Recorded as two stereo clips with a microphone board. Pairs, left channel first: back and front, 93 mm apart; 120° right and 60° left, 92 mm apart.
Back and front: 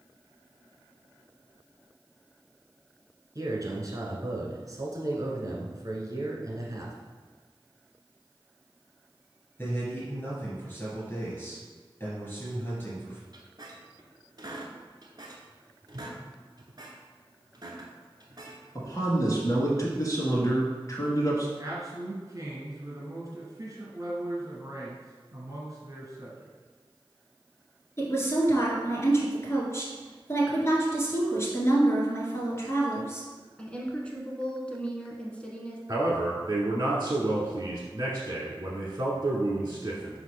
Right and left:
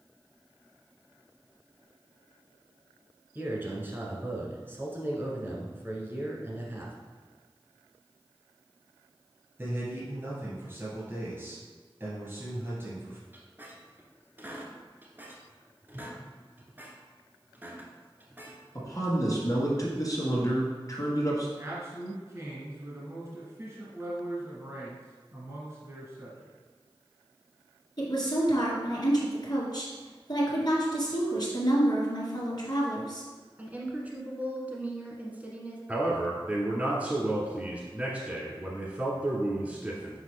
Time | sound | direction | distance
3.4 | a man speaking | 5° left | 1.5 m
9.6 | a man speaking | 120° left | 2.5 m
13.3 | a squeak | straight ahead | 1.0 m
18.8 | a man speaking | 150° right | 1.9 m
21.6 | a man speaking | 20° left | 1.9 m
28.0 | a woman speaking | 130° right | 1.9 m
33.6 | a woman speaking | 115° left | 1.1 m
35.9 | a man speaking | 5° right | 1.3 m